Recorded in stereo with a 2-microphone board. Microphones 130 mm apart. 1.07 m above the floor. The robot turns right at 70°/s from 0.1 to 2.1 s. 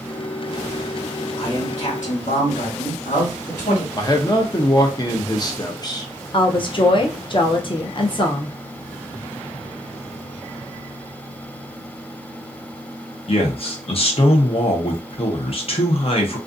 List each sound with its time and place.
1.4 s a man speaking: 20° left, 1.7 m; by 3.9 s 75° left, 1.7 m
4.0 s a man speaking: 30° left (ahead or behind), 0.6 m
6.3 s a woman speaking: 40° left (ahead or behind), 0.5 m
13.3 s a man speaking: 45° left (ahead or behind), 0.7 m